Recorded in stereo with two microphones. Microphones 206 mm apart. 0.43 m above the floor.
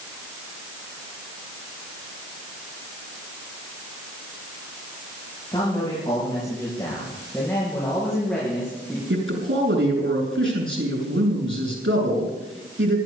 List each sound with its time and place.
5.5 s a man speaking: 20° left (ahead or behind), 7 m; by 9.0 s 5° right (ahead or behind), 6.5 m
9.1 s a man speaking: 75° right (ahead or behind), 6.5 m